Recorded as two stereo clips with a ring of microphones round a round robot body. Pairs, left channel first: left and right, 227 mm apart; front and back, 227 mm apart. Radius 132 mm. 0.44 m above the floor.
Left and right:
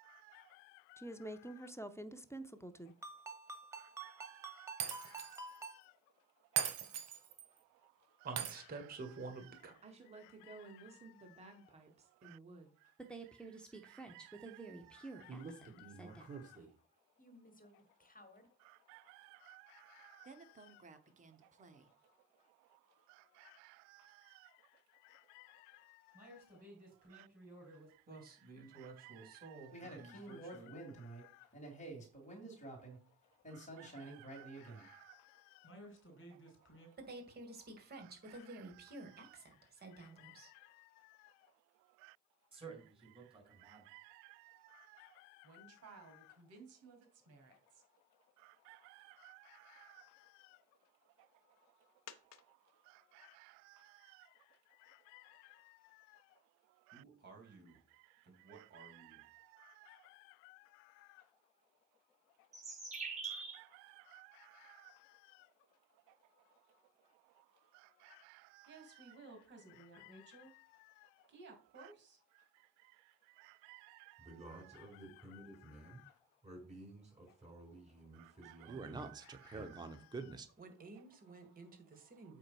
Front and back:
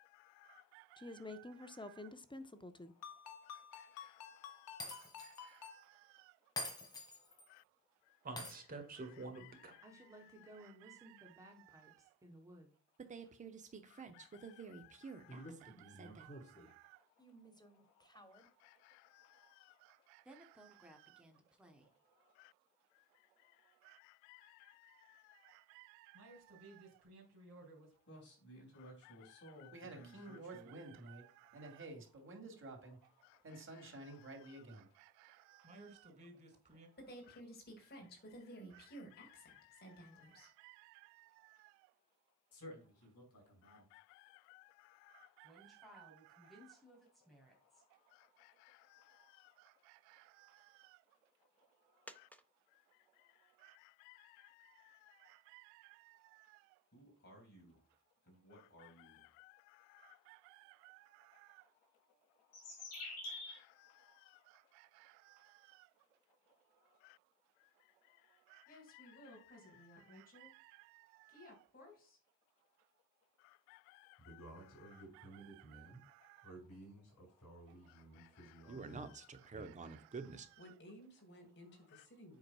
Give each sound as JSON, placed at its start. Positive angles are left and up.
{"t": 1.0, "sound": "a woman speaking", "azimuth_deg": 30, "distance_m": 0.7}
{"t": 3.0, "sound": "a ringtone", "azimuth_deg": -10, "distance_m": 1.2}
{"t": 4.8, "sound": "breaking glass", "azimuth_deg": -75, "distance_m": 1.4}
{"t": 8.2, "sound": "a man speaking", "azimuth_deg": -135, "distance_m": 1.8}
{"t": 9.8, "sound": "a woman speaking", "azimuth_deg": -115, "distance_m": 1.3}
{"t": 13.0, "sound": "a woman speaking", "azimuth_deg": 170, "distance_m": 0.8}
{"t": 15.3, "sound": "a man speaking", "azimuth_deg": -50, "distance_m": 1.4}
{"t": 17.2, "sound": "a woman speaking", "azimuth_deg": 65, "distance_m": 1.6}
{"t": 20.2, "sound": "a woman speaking", "azimuth_deg": -100, "distance_m": 1.2}
{"t": 26.1, "sound": "a man speaking", "azimuth_deg": -145, "distance_m": 3.5}
{"t": 28.1, "sound": "a man speaking", "azimuth_deg": -40, "distance_m": 3.5}
{"t": 29.7, "sound": "a man speaking", "azimuth_deg": 150, "distance_m": 2.5}
{"t": 35.6, "sound": "a man speaking", "azimuth_deg": 125, "distance_m": 2.5}
{"t": 37.0, "sound": "a woman speaking", "azimuth_deg": -45, "distance_m": 2.5}
{"t": 42.5, "sound": "a man speaking", "azimuth_deg": -25, "distance_m": 4.5}
{"t": 45.4, "sound": "a woman speaking", "azimuth_deg": -90, "distance_m": 2.5}
{"t": 52.1, "sound": "a dropped coin", "azimuth_deg": 85, "distance_m": 0.7}
{"t": 56.9, "sound": "a man speaking", "azimuth_deg": -50, "distance_m": 3.5}
{"t": 62.5, "sound": "a bird", "azimuth_deg": -30, "distance_m": 4.5}
{"t": 68.7, "sound": "a woman speaking", "azimuth_deg": -55, "distance_m": 3.0}
{"t": 74.2, "sound": "a man speaking", "azimuth_deg": -30, "distance_m": 5.0}
{"t": 78.7, "sound": "a man speaking", "azimuth_deg": -150, "distance_m": 1.0}
{"t": 80.6, "sound": "a woman speaking", "azimuth_deg": -40, "distance_m": 2.0}